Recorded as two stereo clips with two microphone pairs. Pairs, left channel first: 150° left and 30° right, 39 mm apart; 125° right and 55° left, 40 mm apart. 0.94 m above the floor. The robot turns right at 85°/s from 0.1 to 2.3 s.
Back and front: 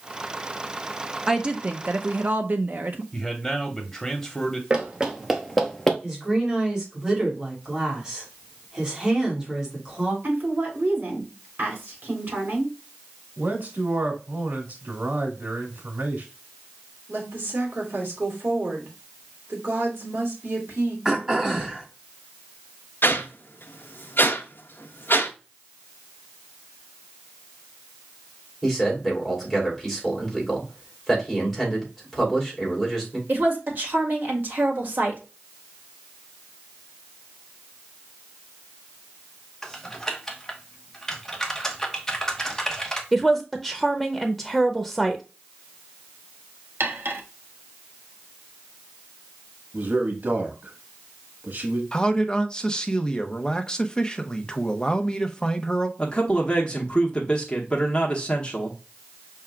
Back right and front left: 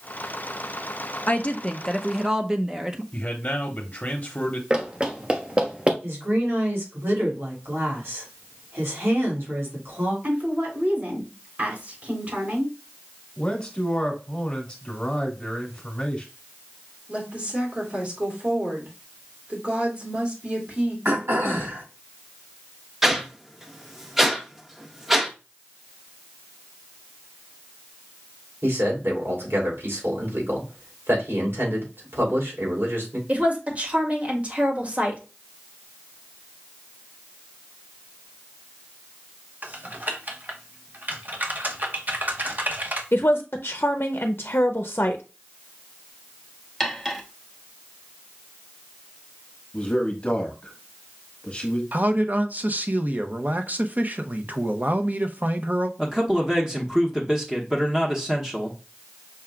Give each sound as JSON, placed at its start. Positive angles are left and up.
{"t": 1.3, "sound": "a woman speaking", "azimuth_deg": -100, "distance_m": 0.5}
{"t": 3.1, "sound": "a man speaking", "azimuth_deg": -135, "distance_m": 1.0}
{"t": 4.7, "sound": "running footsteps", "azimuth_deg": 5, "distance_m": 1.1}
{"t": 6.0, "sound": "a woman speaking", "azimuth_deg": 45, "distance_m": 2.5}
{"t": 10.2, "sound": "a woman speaking", "azimuth_deg": 5, "distance_m": 3.0}
{"t": 13.4, "sound": "a man speaking", "azimuth_deg": -60, "distance_m": 1.9}
{"t": 17.1, "sound": "a woman speaking", "azimuth_deg": 0, "distance_m": 2.5}
{"t": 21.1, "sound": "throat clearing", "azimuth_deg": 40, "distance_m": 2.5}
{"t": 23.0, "sound": "a whoosh", "azimuth_deg": 135, "distance_m": 0.8}
{"t": 28.6, "sound": "a man speaking", "azimuth_deg": 60, "distance_m": 2.5}
{"t": 33.3, "sound": "a woman speaking", "azimuth_deg": 0, "distance_m": 2.0}
{"t": 39.6, "sound": "typing on a keyboard", "azimuth_deg": 80, "distance_m": 1.0}
{"t": 43.1, "sound": "a woman speaking", "azimuth_deg": -110, "distance_m": 0.6}
{"t": 46.8, "sound": "cutlery clinking", "azimuth_deg": -35, "distance_m": 0.9}
{"t": 49.7, "sound": "a man speaking", "azimuth_deg": -65, "distance_m": 1.5}
{"t": 51.9, "sound": "a man speaking", "azimuth_deg": 90, "distance_m": 0.7}
{"t": 56.0, "sound": "a man speaking", "azimuth_deg": 120, "distance_m": 1.0}